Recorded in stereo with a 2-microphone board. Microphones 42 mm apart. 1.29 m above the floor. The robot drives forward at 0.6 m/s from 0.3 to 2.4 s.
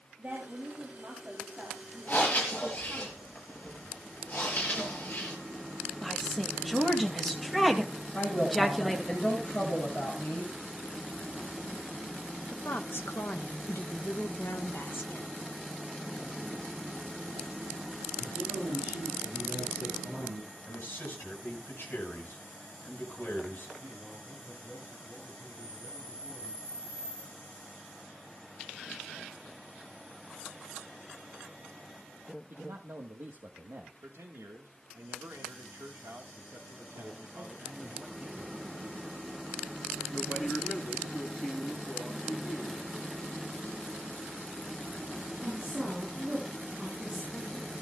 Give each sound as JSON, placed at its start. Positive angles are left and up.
{"t": 0.2, "sound": "a woman speaking", "side_deg": -35, "distance_m": 3.0}
{"t": 2.1, "sound": "breathing", "side_deg": 40, "distance_m": 5.5}
{"t": 6.0, "sound": "a woman speaking", "side_deg": 5, "distance_m": 2.5}
{"t": 8.1, "sound": "a woman speaking", "side_deg": 25, "distance_m": 7.5}
{"t": 12.5, "sound": "a woman speaking", "side_deg": 75, "distance_m": 1.4}
{"t": 18.2, "sound": "a man speaking", "side_deg": -40, "distance_m": 8.5}
{"t": 20.7, "sound": "a man speaking", "side_deg": 55, "distance_m": 5.5}
{"t": 23.8, "sound": "a man speaking", "side_deg": -50, "distance_m": 7.5}
{"t": 25.6, "sound": "a camera shutter", "side_deg": -20, "distance_m": 3.5}
{"t": 32.5, "sound": "a man speaking", "side_deg": -80, "distance_m": 1.4}
{"t": 34.0, "sound": "a man speaking", "side_deg": -75, "distance_m": 1.7}
{"t": 37.0, "sound": "a man speaking", "side_deg": -50, "distance_m": 2.5}
{"t": 40.1, "sound": "a man speaking", "side_deg": 20, "distance_m": 8.0}
{"t": 45.4, "sound": "a woman speaking", "side_deg": -20, "distance_m": 7.0}